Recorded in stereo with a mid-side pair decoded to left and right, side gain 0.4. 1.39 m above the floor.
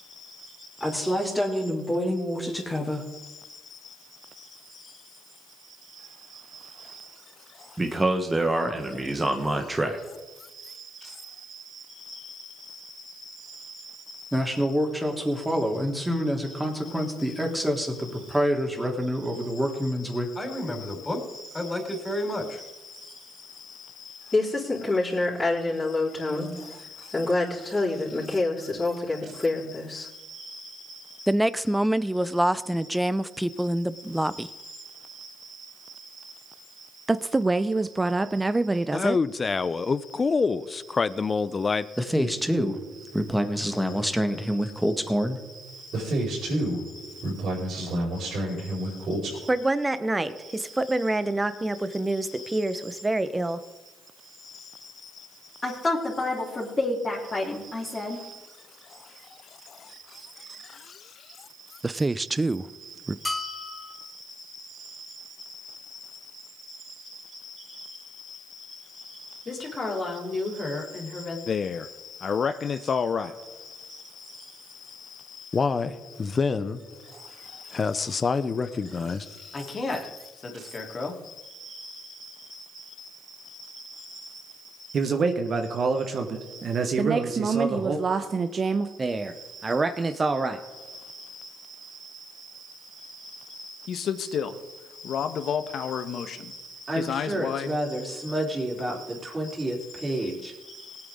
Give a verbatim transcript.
Add sliced onion and boiling water to cover. Because there are enemies on my track. National workshops will follow, and soon, as a consequence, the excess of the proprietor's revenue over the workingmen's wage. I remember the book. I liked it very much. The assistant commissioner added in a low tone, I'm glad to tell you that Michaelis is altogether clear of this. The next moment he was lost in a jam of people in the lobby. That's the way he was brought up, and everybody does it. Toad's Hour, of course, cried the mole delight. The face, too, replied Missus Lamwell, staring at him with cold scorn. The face, too, replied Missus Lamwell, staring at him with cold scorn. Toward one that night, his footman ran to knock me up with the news that Peters was very ill. I thought the Bible forbade backbiting, I said. The face, too. Re- Mister Carlyle knew her and her... There. I reckon it's all right. Why, then, has society recognized... I can't, said the Scarecrow. He was awakened by the call of a trumpet, and as he the rose, next he moment saw the he was whole... lost in a jam of... There. I reckon it's all right. He stood still, robbed of all power of motion. His I'm eyes sure wide. It's rather smudgy about the twentieth page.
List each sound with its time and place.
0.8 s a woman speaking: 5° left, 4 m; by 3.1 s 15° left, 1.9 m
7.8 s a man speaking: 20° right, 1.4 m
14.3 s a man speaking: 10° right, 3.5 m
20.4 s a man speaking: 15° left, 5 m
24.3 s a woman speaking: 20° left, 4.5 m
31.3 s a woman speaking: 10° right, 0.6 m
37.1 s a woman speaking: 20° right, 0.5 m
38.9 s a man speaking: 35° left, 0.6 m
42.0 s a man speaking: 5° right, 1.7 m
45.9 s a man speaking: 65° right, 5 m
49.5 s a woman speaking: 20° right, 1.0 m
55.6 s a woman speaking: 25° left, 3.5 m
61.8 s a man speaking: 25° right, 0.5 m
63.2 s a bell: 15° left, 1.7 m
69.5 s a woman speaking: 45° left, 3.5 m
71.5 s a man speaking: 50° left, 0.6 m
75.5 s a man speaking: 35° left, 0.8 m
79.5 s a man speaking: 35° left, 3.5 m
84.9 s a man speaking: 55° right, 1.3 m
87.0 s a woman speaking: 45° right, 0.7 m
89.0 s a man speaking: 30° right, 0.8 m
93.9 s a man speaking: 65° left, 1.2 m
96.9 s a woman speaking: 25° right, 3.5 m